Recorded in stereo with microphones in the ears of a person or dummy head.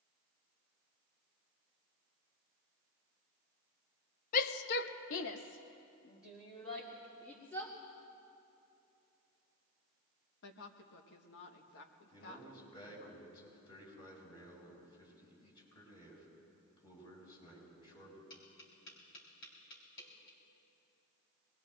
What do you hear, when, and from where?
4.3 s a shout: 55° left (ahead or behind), 0.9 m; by 7.7 s 20° left (ahead or behind), 2.5 m
10.4 s a woman speaking: 65° left (ahead or behind), 1.4 m
12.1 s a man speaking: 30° left (ahead or behind), 7 m
18.3 s tapping: 70° left (ahead or behind), 3.5 m